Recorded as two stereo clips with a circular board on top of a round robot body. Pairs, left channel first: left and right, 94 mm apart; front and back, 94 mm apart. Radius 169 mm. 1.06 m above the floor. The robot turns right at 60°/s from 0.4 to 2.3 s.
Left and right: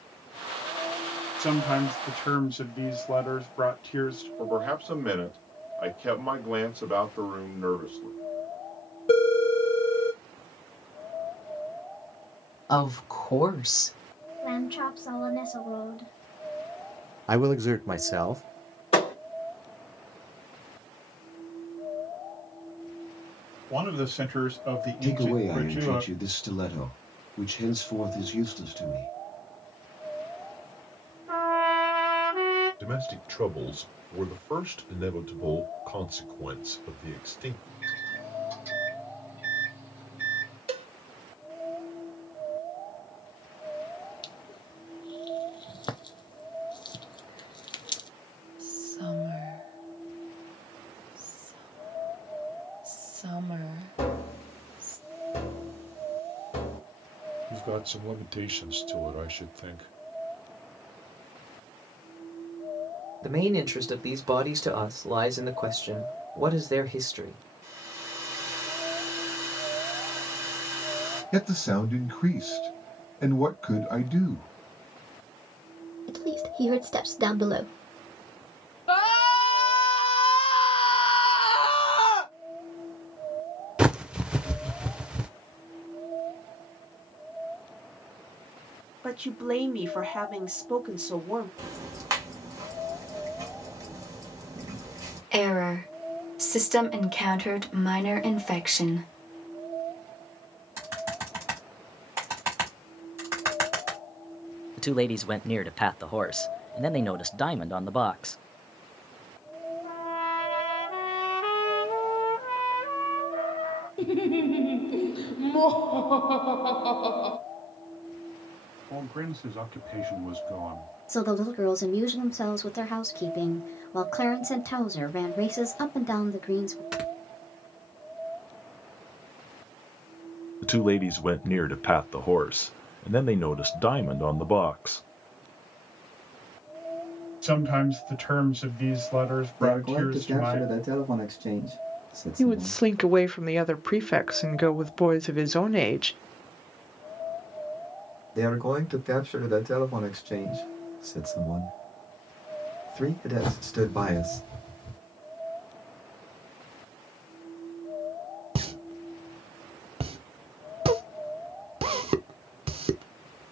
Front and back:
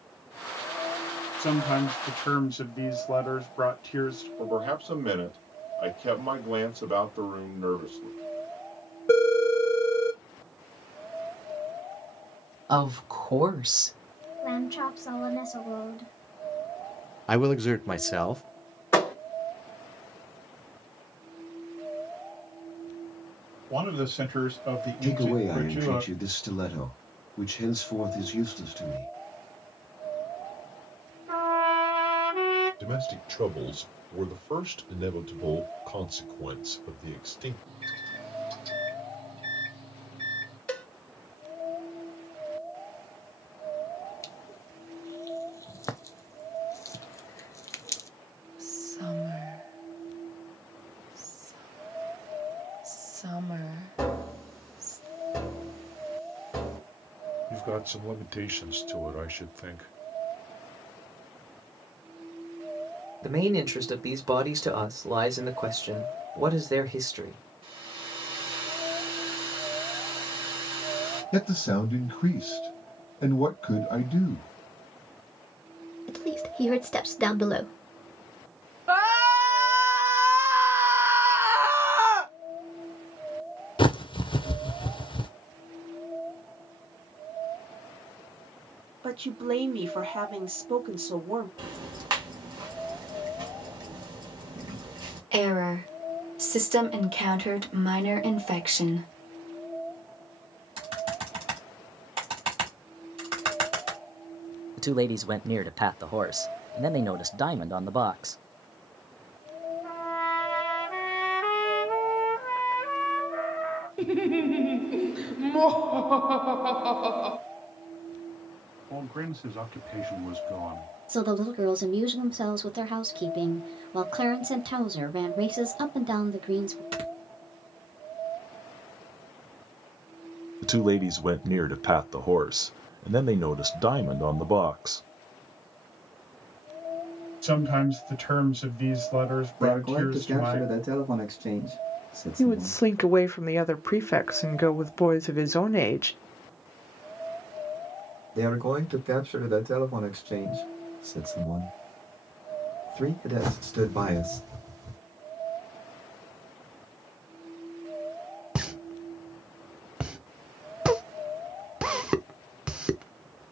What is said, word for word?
Sometimes the terms of these letters brought tears. For perhaps a minute, I kept my glance about the room nervously. Of course. Lambchop Solidness Road. I will exert myself. One of the centers of the Take away, I entreat you, this stiletto, which henceforth is useless to me. Domestic troubles were the first inevitable consequence of the extinction. Summer. Summer. You've got some limitations to it, I should think. The main interest of these bodies to us lies in the question, what is their history? Yet the sound increased, and what could I do? At least he heard steps down below. But you blame me for having spoken so warmly. Error. System encountered minor infection. The two ladies went near to pat the horse, and then they noticed Diamond on the box. Holmgren's occupation was gone. So the little girls amused themselves with their housekeeping, while Clarence and Towser ran races up and down the greens. The two ladies went near to pat the horse, and then they noticed Diamond on the box. Sometimes the terms of these letters brought tears to my... the telephone exchange. He would slink away from the other prefects and go with boys of his own age. They are going to capture the telephone exchange, said someone. Three cadets stood by us.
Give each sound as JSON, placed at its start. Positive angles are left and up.
{"t": 1.4, "sound": "a man speaking", "azimuth_deg": -5, "distance_m": 1.2}
{"t": 4.4, "sound": "a man speaking", "azimuth_deg": -165, "distance_m": 1.7}
{"t": 9.1, "sound": "a phone ringing", "azimuth_deg": 65, "distance_m": 0.7}
{"t": 12.7, "sound": "a woman speaking", "azimuth_deg": 140, "distance_m": 1.0}
{"t": 14.4, "sound": "a woman speaking", "azimuth_deg": 55, "distance_m": 1.6}
{"t": 17.3, "sound": "a man speaking", "azimuth_deg": -80, "distance_m": 0.7}
{"t": 18.9, "sound": "a thud", "azimuth_deg": 65, "distance_m": 1.0}
{"t": 23.7, "sound": "a man speaking", "azimuth_deg": -145, "distance_m": 2.0}
{"t": 25.0, "sound": "a man speaking", "azimuth_deg": 55, "distance_m": 1.3}
{"t": 31.3, "sound": "a trumpet", "azimuth_deg": -150, "distance_m": 1.6}
{"t": 32.8, "sound": "a man speaking", "azimuth_deg": -160, "distance_m": 2.5}
{"t": 37.7, "sound": "a microwave", "azimuth_deg": -160, "distance_m": 1.5}
{"t": 40.7, "sound": "a cowbell", "azimuth_deg": -80, "distance_m": 0.7}
{"t": 44.2, "sound": "crushing", "azimuth_deg": 55, "distance_m": 0.6}
{"t": 48.6, "sound": "whispering", "azimuth_deg": -130, "distance_m": 1.2}
{"t": 54.0, "sound": "tapping", "azimuth_deg": 85, "distance_m": 1.7}
{"t": 57.5, "sound": "a man speaking", "azimuth_deg": -115, "distance_m": 0.8}
{"t": 63.2, "sound": "a man speaking", "azimuth_deg": -135, "distance_m": 1.2}
{"t": 67.6, "sound": "a hair dryer", "azimuth_deg": -150, "distance_m": 2.0}
{"t": 71.3, "sound": "a man speaking", "azimuth_deg": 20, "distance_m": 1.6}
{"t": 76.1, "sound": "a woman speaking", "azimuth_deg": -80, "distance_m": 0.8}
{"t": 78.9, "sound": "a shout", "azimuth_deg": 115, "distance_m": 0.7}
{"t": 83.8, "sound": "a bird", "azimuth_deg": -10, "distance_m": 0.7}
{"t": 89.0, "sound": "a woman speaking", "azimuth_deg": -170, "distance_m": 1.8}
{"t": 91.6, "sound": "ticking", "azimuth_deg": -140, "distance_m": 1.9}
{"t": 95.3, "sound": "a woman speaking", "azimuth_deg": -175, "distance_m": 1.9}
{"t": 100.8, "sound": "typing on a keyboard", "azimuth_deg": -155, "distance_m": 1.4}
{"t": 104.8, "sound": "a man speaking", "azimuth_deg": 170, "distance_m": 0.6}
{"t": 109.8, "sound": "a trumpet", "azimuth_deg": 75, "distance_m": 1.0}
{"t": 114.0, "sound": "laughter", "azimuth_deg": 100, "distance_m": 1.1}
{"t": 118.9, "sound": "a man speaking", "azimuth_deg": -135, "distance_m": 2.0}
{"t": 121.1, "sound": "a woman speaking", "azimuth_deg": 150, "distance_m": 1.2}
{"t": 126.9, "sound": "snoring", "azimuth_deg": -175, "distance_m": 1.5}
{"t": 130.6, "sound": "a man speaking", "azimuth_deg": 155, "distance_m": 0.6}
{"t": 137.4, "sound": "a man speaking", "azimuth_deg": -170, "distance_m": 2.5}
{"t": 139.6, "sound": "a man speaking", "azimuth_deg": -130, "distance_m": 2.0}
{"t": 142.4, "sound": "a woman speaking", "azimuth_deg": 10, "distance_m": 0.7}
{"t": 148.3, "sound": "a man speaking", "azimuth_deg": 175, "distance_m": 1.6}
{"t": 153.4, "sound": "a bird", "azimuth_deg": 125, "distance_m": 1.2}
{"t": 158.6, "sound": "a pop", "azimuth_deg": -100, "distance_m": 0.6}